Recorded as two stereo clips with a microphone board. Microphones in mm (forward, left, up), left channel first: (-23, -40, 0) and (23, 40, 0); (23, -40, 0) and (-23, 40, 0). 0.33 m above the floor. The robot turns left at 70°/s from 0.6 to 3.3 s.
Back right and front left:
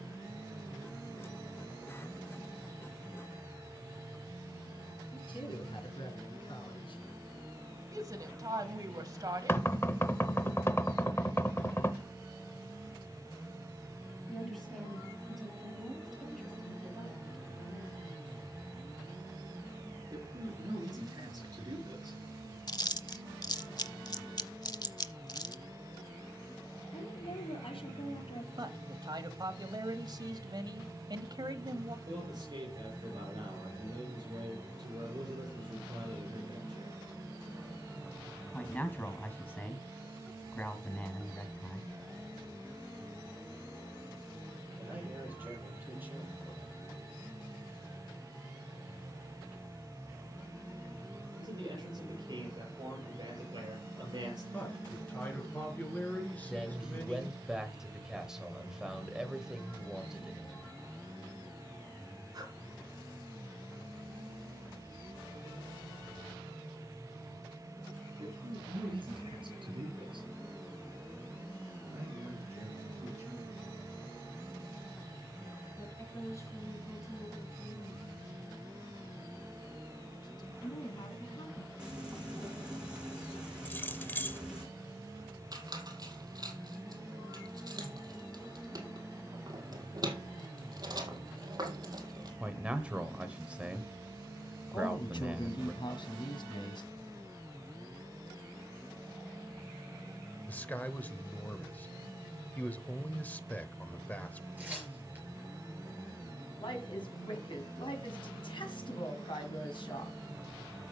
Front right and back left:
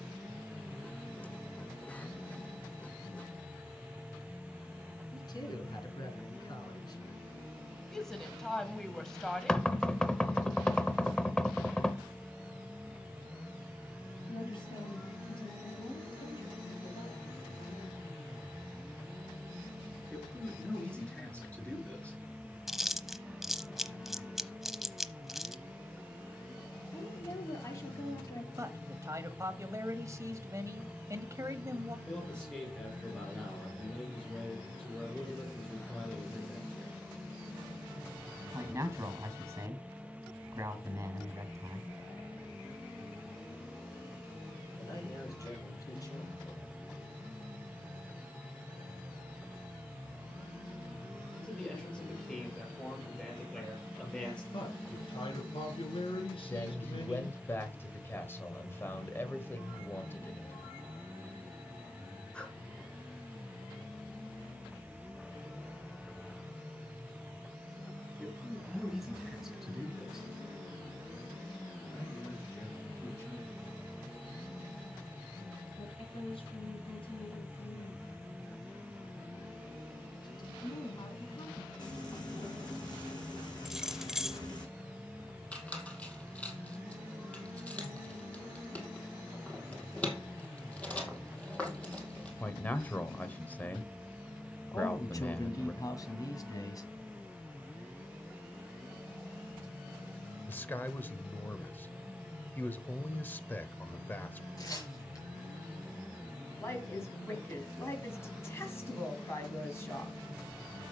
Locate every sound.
5.1 s a woman speaking: 100° right, 4.5 m
7.9 s a woman speaking: 25° left, 1.6 m
9.5 s knocking: 130° right, 0.8 m
14.3 s a woman speaking: 30° right, 6.5 m
20.1 s a man speaking: 15° left, 6 m
22.7 s chewing: 155° right, 0.8 m
26.9 s a woman speaking: 115° right, 5.5 m
28.6 s a man speaking: 75° left, 1.3 m
32.1 s a man speaking: 20° left, 6.5 m
38.5 s a man speaking: 175° left, 3 m
44.8 s a man speaking: 10° right, 9 m
51.4 s a man speaking: 20° left, 7.5 m
54.5 s a man speaking: 50° right, 5 m
56.5 s a man speaking: 20° right, 1.6 m
62.3 s breathing: 15° left, 3 m
68.2 s a man speaking: 30° left, 6.5 m
71.8 s a man speaking: straight ahead, 6.5 m
75.8 s a woman speaking: 65° right, 4.5 m
80.2 s a woman speaking: 90° right, 3 m
81.8 s frying: 20° right, 7 m
83.7 s keys jangling: 160° right, 0.6 m
85.5 s a squeak: 15° left, 2.5 m
92.4 s a man speaking: 5° right, 1.1 m
94.7 s a man speaking: 105° right, 2.5 m
100.5 s a man speaking: 85° right, 0.9 m
104.6 s tearing paper: 10° right, 6.5 m
106.6 s a woman speaking: 120° right, 2.5 m